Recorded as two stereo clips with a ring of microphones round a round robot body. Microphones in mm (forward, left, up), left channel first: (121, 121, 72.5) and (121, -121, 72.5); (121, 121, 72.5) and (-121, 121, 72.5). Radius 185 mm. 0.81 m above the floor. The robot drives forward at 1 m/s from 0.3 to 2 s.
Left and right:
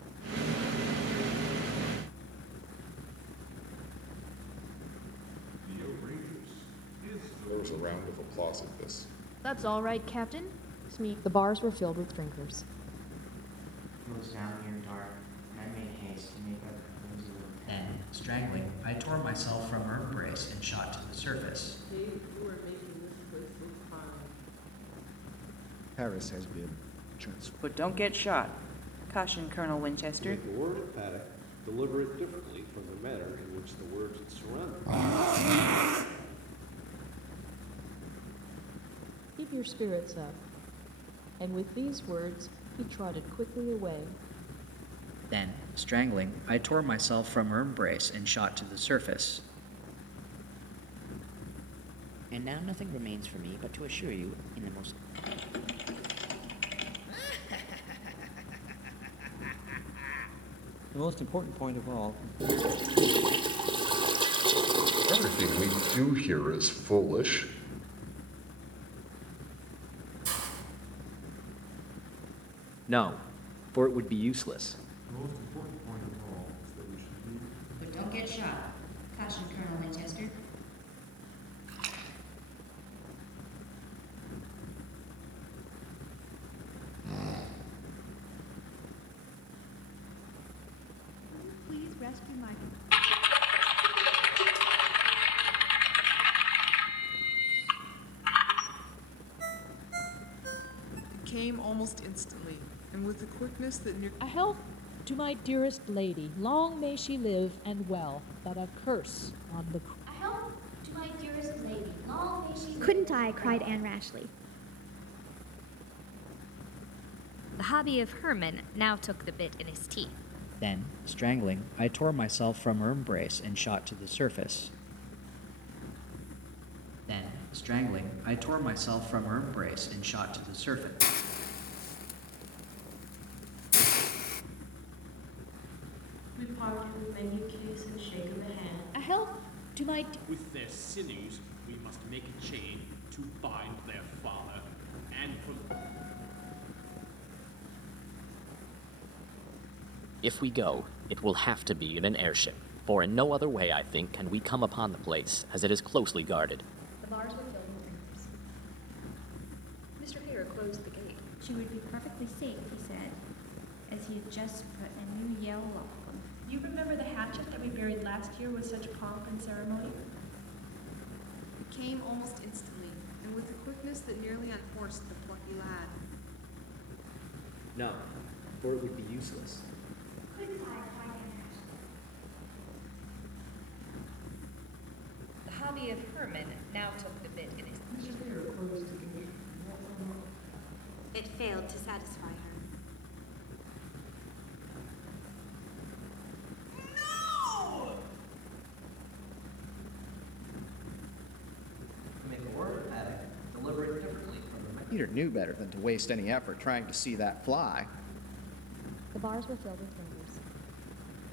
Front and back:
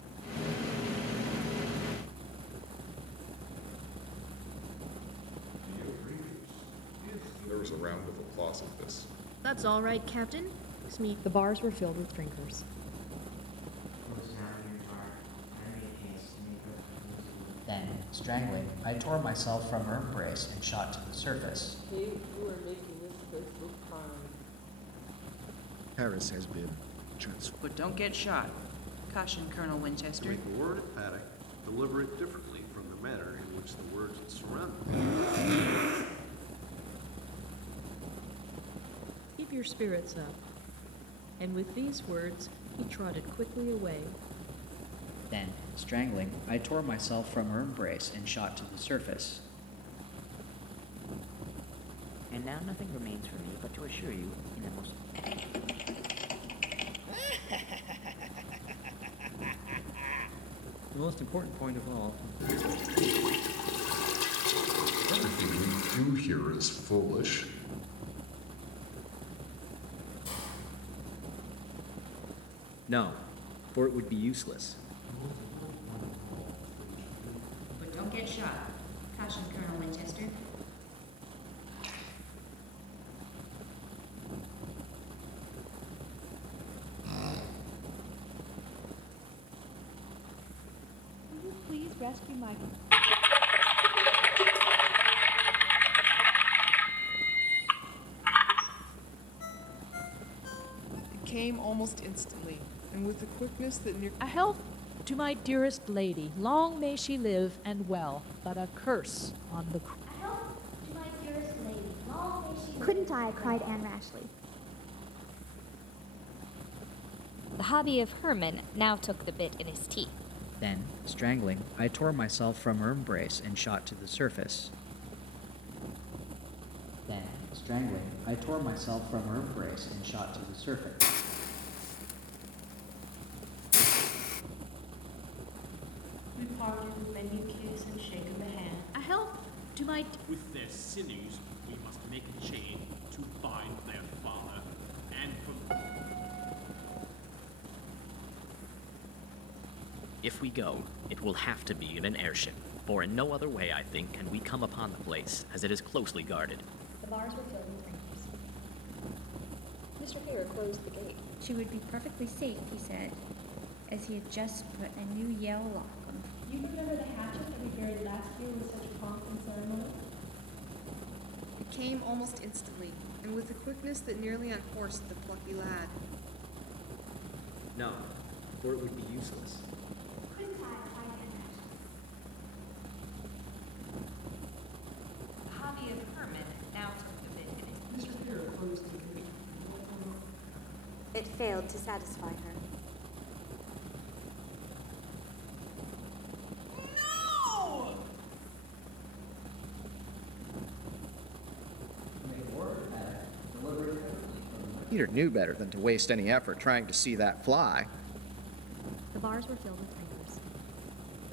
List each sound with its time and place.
5.7 s a man speaking: 125° right, 9 m
7.5 s a man speaking: 35° left, 3.5 m
9.4 s a woman speaking: 175° left, 1.0 m
11.2 s a woman speaking: 25° left, 1.1 m
14.1 s a man speaking: straight ahead, 7.5 m
17.7 s a man speaking: 75° left, 6 m
21.9 s a woman speaking: 70° left, 3.5 m
26.0 s a man speaking: straight behind, 0.7 m
27.6 s a woman speaking: 10° left, 2 m
30.2 s a man speaking: 155° right, 2.5 m
34.9 s a zipper: 120° right, 1.3 m
39.4 s a woman speaking: 160° right, 1.2 m
45.3 s a man speaking: 60° right, 1.5 m
52.3 s a man speaking: 75° right, 1.2 m
55.1 s typing on a keyboard: 55° left, 2 m
57.1 s laughter: 125° left, 1.7 m
60.9 s a man speaking: 30° left, 1.5 m
62.4 s a toilet flushing: 20° right, 2.5 m
65.1 s a man speaking: 5° right, 3.5 m
70.2 s a hiss: 75° right, 4.5 m
72.9 s a man speaking: 5° left, 1.2 m
75.1 s a man speaking: 10° right, 9.5 m
77.8 s a woman speaking: 40° left, 8.5 m
81.7 s a splash: 105° right, 4.5 m
87.0 s a squeak: straight behind, 4 m
91.3 s a woman speaking: 115° left, 1.5 m
92.9 s typing on a keyboard: 85° left, 1.5 m
99.4 s a ringtone: 45° right, 3 m
101.1 s a woman speaking: 60° left, 1.3 m
104.2 s a woman speaking: 90° left, 0.6 m
110.1 s a woman speaking: 90° right, 5.5 m
112.8 s a woman speaking: 110° right, 0.6 m
117.6 s a woman speaking: 70° left, 0.6 m
120.6 s a man speaking: 35° left, 0.6 m
127.1 s a man speaking: 105° right, 1.9 m
131.0 s a hiss: 45° left, 0.6 m
136.4 s a woman speaking: 60° left, 7.5 m
138.9 s a woman speaking: 30° left, 2 m
140.3 s a man speaking: 140° right, 2.5 m
145.7 s a piano: 150° left, 1.6 m
150.2 s a man speaking: 20° right, 0.6 m
157.0 s a woman speaking: 55° left, 5.5 m
160.0 s a woman speaking: 70° left, 3 m
161.4 s a woman speaking: 135° left, 1.9 m
166.5 s a woman speaking: 75° right, 5.5 m
171.6 s a woman speaking: 135° left, 2 m
177.8 s a man speaking: 35° left, 2.5 m
180.3 s a woman speaking: 160° right, 7 m
185.5 s a woman speaking: 35° right, 4.5 m
187.9 s a woman speaking: 175° right, 7 m
191.1 s a woman speaking: 80° left, 2.5 m
196.7 s a shout: 110° left, 5.5 m
202.2 s a man speaking: 105° right, 7.5 m
204.9 s a man speaking: 140° left, 0.7 m
209.1 s a woman speaking: 160° right, 1.1 m